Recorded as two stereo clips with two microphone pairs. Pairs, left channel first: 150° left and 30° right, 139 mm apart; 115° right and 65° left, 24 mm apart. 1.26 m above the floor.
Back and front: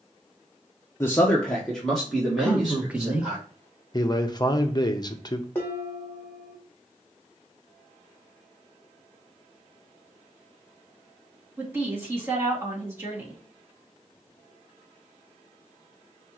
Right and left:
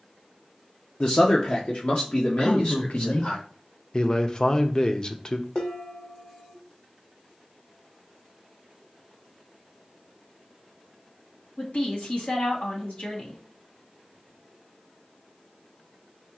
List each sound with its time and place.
1.0 s a man speaking: 145° right, 0.5 m; by 3.4 s 115° right, 2.5 m
2.4 s a man speaking: 110° right, 0.8 m
3.9 s a man speaking: 165° right, 0.6 m
5.5 s dishes clattering: 140° right, 1.4 m
11.6 s a woman speaking: 105° right, 2 m